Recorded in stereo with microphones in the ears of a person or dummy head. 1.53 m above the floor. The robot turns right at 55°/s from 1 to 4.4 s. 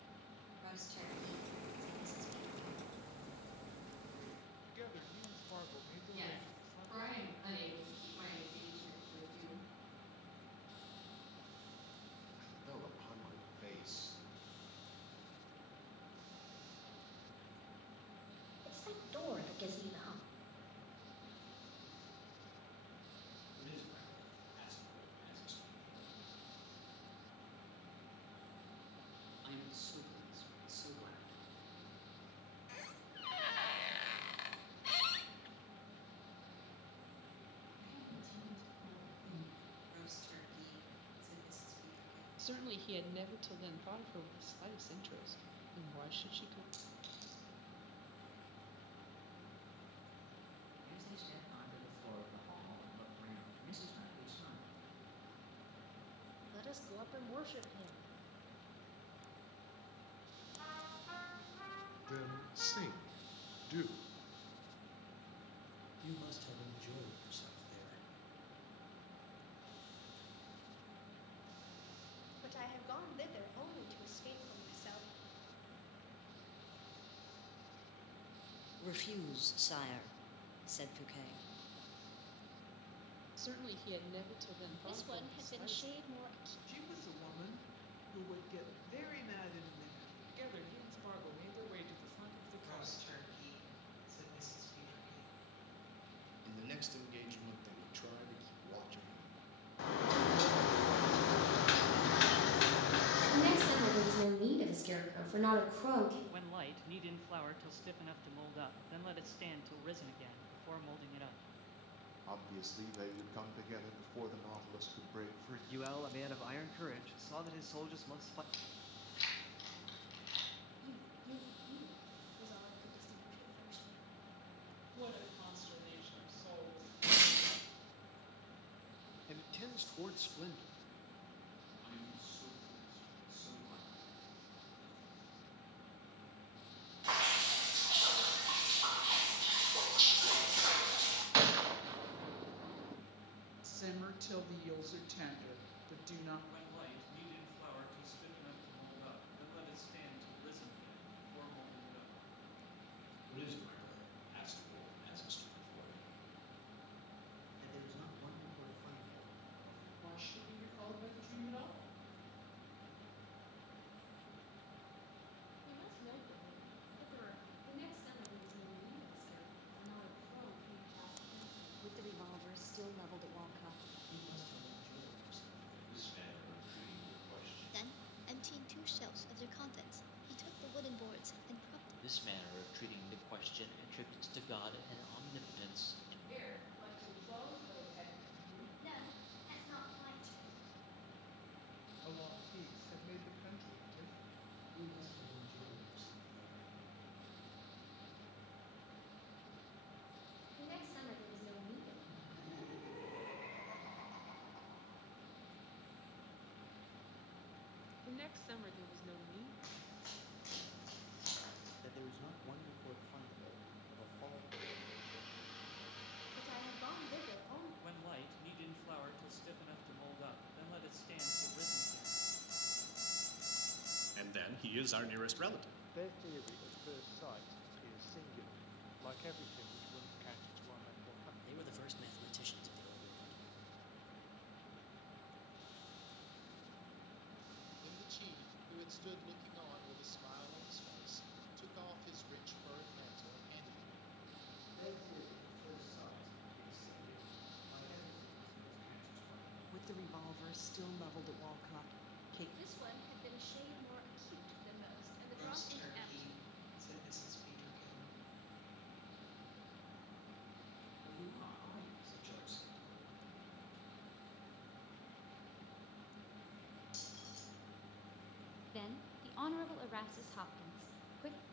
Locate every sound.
0.6 s a woman speaking: 150° right, 2.5 m; by 2.9 s 50° right, 2.5 m
4.7 s a man speaking: 50° left (ahead or behind), 1.0 m
6.1 s a woman speaking: 15° right (ahead or behind), 5.5 m
12.4 s a man speaking: centre (ahead or behind), 1.7 m
18.6 s a woman speaking: 10° right (ahead or behind), 2.5 m
23.6 s a man speaking: 85° left, 7 m
29.4 s a man speaking: 70° right (ahead or behind), 2.5 m
32.7 s a squeak: 50° left (ahead or behind), 0.8 m
37.8 s a woman speaking: 55° left (ahead or behind), 7.5 m
39.9 s a woman speaking: 50° right (ahead or behind), 2.5 m
42.4 s a woman speaking: 35° right (ahead or behind), 0.7 m
46.7 s a clink: 35° right (ahead or behind), 1.1 m
50.9 s a man speaking: 50° right (ahead or behind), 1.5 m
56.5 s a woman speaking: 25° right (ahead or behind), 1.0 m
60.6 s a trumpet: 5° left (ahead or behind), 2.5 m
62.1 s a man speaking: 65° left (ahead or behind), 0.8 m
66.0 s a man speaking: 70° left (ahead or behind), 1.5 m
72.4 s a woman speaking: 50° left (ahead or behind), 1.3 m
78.8 s a woman speaking: 35° left (ahead or behind), 0.9 m
83.4 s a woman speaking: 25° right (ahead or behind), 0.9 m
84.8 s a woman speaking: 30° right (ahead or behind), 0.8 m
86.7 s a woman speaking: 45° left (ahead or behind), 0.9 m
90.3 s a man speaking: 65° right (ahead or behind), 1.3 m
92.6 s a woman speaking: 60° left (ahead or behind), 6 m
96.5 s a man speaking: 55° right (ahead or behind), 1.5 m
99.8 s a sliding door: 70° left (ahead or behind), 0.5 m
103.2 s a woman speaking: 35° right (ahead or behind), 2 m
106.3 s a man speaking: 40° right (ahead or behind), 0.5 m
112.3 s a man speaking: 15° right (ahead or behind), 0.9 m
115.7 s a man speaking: 5° left (ahead or behind), 0.6 m
118.5 s chewing: 30° left (ahead or behind), 3.5 m
120.8 s a woman speaking: 55° right (ahead or behind), 1.8 m
125.0 s a woman speaking: 50° right (ahead or behind), 2.5 m
127.0 s a rattle: 10° right (ahead or behind), 0.5 m
129.3 s a man speaking: 15° left (ahead or behind), 0.8 m
131.8 s a man speaking: 10° left (ahead or behind), 3 m
137.0 s dripping: 20° right (ahead or behind), 1.5 m
141.3 s a gunshot: 20° right (ahead or behind), 0.5 m
143.6 s a woman speaking: 55° right (ahead or behind), 1.1 m
146.5 s a man speaking: 65° left (ahead or behind), 2.5 m
153.3 s a man speaking: 60° left (ahead or behind), 4.5 m
157.6 s a man speaking: 70° right (ahead or behind), 2.5 m
160.0 s a woman speaking: 5° left (ahead or behind), 4.5 m
165.7 s a woman speaking: 75° left (ahead or behind), 0.9 m
167.6 s a woman speaking: 55° left (ahead or behind), 1.5 m
171.8 s a woman speaking: 15° right (ahead or behind), 0.7 m
174.1 s a man speaking: 70° left (ahead or behind), 1.8 m
175.9 s a man speaking: 30° left (ahead or behind), 3 m
177.7 s a woman speaking: 40° left (ahead or behind), 0.5 m
182.0 s a man speaking: 20° left (ahead or behind), 0.9 m
186.3 s a woman speaking: centre (ahead or behind), 2.5 m
188.8 s a woman speaking: 65° left (ahead or behind), 7 m
192.0 s a woman speaking: 55° left (ahead or behind), 1.0 m
194.7 s a man speaking: 35° right (ahead or behind), 3 m
200.5 s a woman speaking: 20° left (ahead or behind), 2 m
202.1 s laughter: 65° left (ahead or behind), 6 m
208.0 s a woman speaking: 5° right (ahead or behind), 0.5 m
209.6 s running footsteps: 70° left (ahead or behind), 5 m; by 211.7 s 60° left (ahead or behind), 3 m
211.8 s a man speaking: 40° left (ahead or behind), 0.8 m
214.5 s a blender: 5° left (ahead or behind), 1.0 m
216.4 s a woman speaking: 55° left (ahead or behind), 0.9 m
217.8 s a man speaking: 45° left (ahead or behind), 1.1 m
221.2 s an alarm clock: 20° left (ahead or behind), 3 m
224.2 s a man speaking: 80° right, 0.6 m
225.9 s a man speaking: 15° left (ahead or behind), 0.5 m
231.4 s a man speaking: 70° left (ahead or behind), 0.8 m
237.8 s a man speaking: 30° right (ahead or behind), 0.7 m
244.8 s a man speaking: 80° left, 7 m
249.7 s a woman speaking: 20° left (ahead or behind), 0.5 m
252.6 s a woman speaking: 55° right (ahead or behind), 0.8 m
255.3 s a woman speaking: 65° left (ahead or behind), 5 m
261.0 s a woman speaking: 35° left (ahead or behind), 1.9 m
266.9 s keys jangling: 70° left (ahead or behind), 4 m
268.7 s a woman speaking: 5° left (ahead or behind), 0.7 m